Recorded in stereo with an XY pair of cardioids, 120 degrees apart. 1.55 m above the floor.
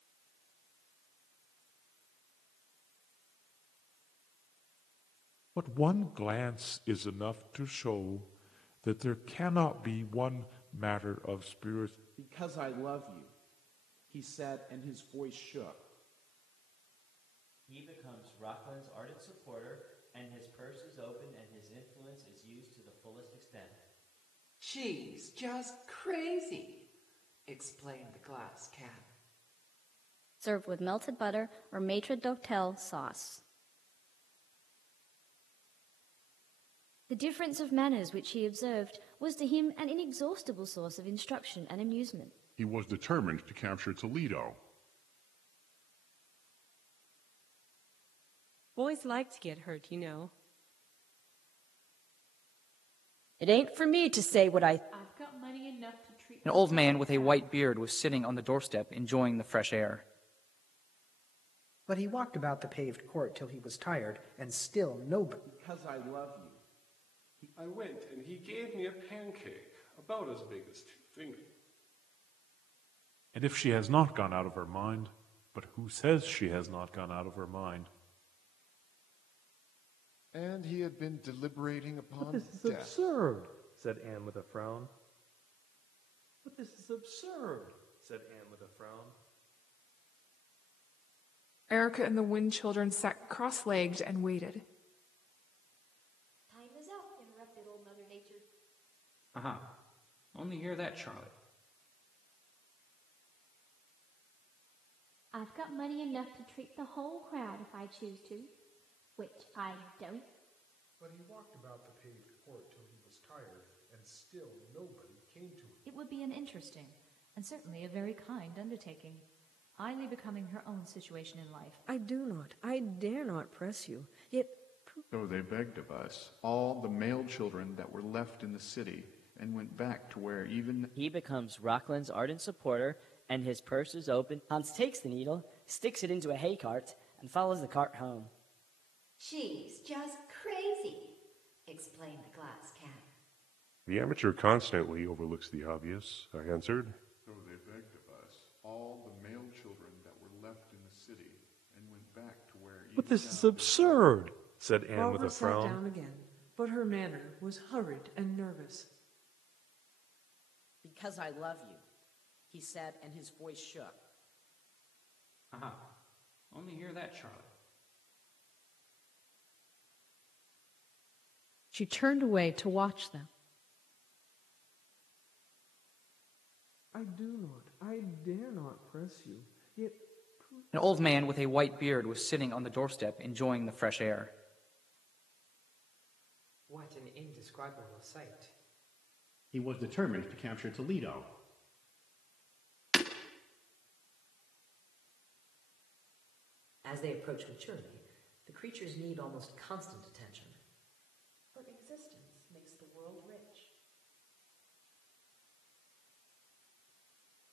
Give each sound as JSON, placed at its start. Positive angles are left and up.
{"t": 5.6, "sound": "a man speaking", "azimuth_deg": 25, "distance_m": 0.9}
{"t": 12.2, "sound": "a woman speaking", "azimuth_deg": -55, "distance_m": 1.5}
{"t": 17.7, "sound": "a man speaking", "azimuth_deg": -20, "distance_m": 8.5}
{"t": 24.6, "sound": "a woman speaking", "azimuth_deg": 5, "distance_m": 4.5}
{"t": 30.4, "sound": "a woman speaking", "azimuth_deg": -15, "distance_m": 0.8}
{"t": 37.1, "sound": "a woman speaking", "azimuth_deg": -70, "distance_m": 0.8}
{"t": 42.6, "sound": "a man speaking", "azimuth_deg": -60, "distance_m": 0.8}
{"t": 48.8, "sound": "a woman speaking", "azimuth_deg": -45, "distance_m": 0.6}
{"t": 53.4, "sound": "a woman speaking", "azimuth_deg": -50, "distance_m": 0.7}
{"t": 54.9, "sound": "a woman speaking", "azimuth_deg": -10, "distance_m": 3.5}
{"t": 56.5, "sound": "a man speaking", "azimuth_deg": 5, "distance_m": 0.6}
{"t": 61.9, "sound": "a man speaking", "azimuth_deg": 10, "distance_m": 1.6}
{"t": 65.5, "sound": "a woman speaking", "azimuth_deg": -65, "distance_m": 2.5}
{"t": 67.6, "sound": "a man speaking", "azimuth_deg": 0, "distance_m": 5.0}
{"t": 73.3, "sound": "a man speaking", "azimuth_deg": -60, "distance_m": 1.1}
{"t": 80.3, "sound": "a man speaking", "azimuth_deg": 65, "distance_m": 1.5}
{"t": 82.2, "sound": "a man speaking", "azimuth_deg": -50, "distance_m": 1.0}
{"t": 86.5, "sound": "a man speaking", "azimuth_deg": -70, "distance_m": 2.5}
{"t": 91.7, "sound": "a woman speaking", "azimuth_deg": 35, "distance_m": 1.3}
{"t": 96.5, "sound": "a woman speaking", "azimuth_deg": -40, "distance_m": 6.5}
{"t": 99.3, "sound": "a man speaking", "azimuth_deg": 15, "distance_m": 3.0}
{"t": 105.3, "sound": "a woman speaking", "azimuth_deg": -35, "distance_m": 2.0}
{"t": 111.0, "sound": "a man speaking", "azimuth_deg": -30, "distance_m": 6.5}
{"t": 115.9, "sound": "a woman speaking", "azimuth_deg": -50, "distance_m": 2.0}
{"t": 121.9, "sound": "a woman speaking", "azimuth_deg": -30, "distance_m": 0.9}
{"t": 125.1, "sound": "a man speaking", "azimuth_deg": 60, "distance_m": 2.0}
{"t": 131.0, "sound": "a man speaking", "azimuth_deg": -30, "distance_m": 0.5}
{"t": 134.5, "sound": "a man speaking", "azimuth_deg": -40, "distance_m": 0.9}
{"t": 139.2, "sound": "a woman speaking", "azimuth_deg": -25, "distance_m": 7.0}
{"t": 143.9, "sound": "a man speaking", "azimuth_deg": -45, "distance_m": 0.7}
{"t": 147.3, "sound": "a man speaking", "azimuth_deg": 50, "distance_m": 4.0}
{"t": 153.0, "sound": "a man speaking", "azimuth_deg": -60, "distance_m": 0.5}
{"t": 155.0, "sound": "a woman speaking", "azimuth_deg": -50, "distance_m": 3.0}
{"t": 160.8, "sound": "a woman speaking", "azimuth_deg": 35, "distance_m": 2.0}
{"t": 165.5, "sound": "a man speaking", "azimuth_deg": 25, "distance_m": 4.0}
{"t": 171.7, "sound": "a woman speaking", "azimuth_deg": 30, "distance_m": 0.5}
{"t": 176.9, "sound": "a woman speaking", "azimuth_deg": 60, "distance_m": 1.6}
{"t": 180.7, "sound": "a man speaking", "azimuth_deg": 10, "distance_m": 1.2}
{"t": 186.7, "sound": "a man speaking", "azimuth_deg": -35, "distance_m": 5.0}
{"t": 189.5, "sound": "a man speaking", "azimuth_deg": 15, "distance_m": 2.0}
{"t": 192.9, "sound": "breaking glass", "azimuth_deg": -10, "distance_m": 2.5}
{"t": 196.8, "sound": "a man speaking", "azimuth_deg": -60, "distance_m": 5.0}
{"t": 201.5, "sound": "a woman speaking", "azimuth_deg": -65, "distance_m": 7.0}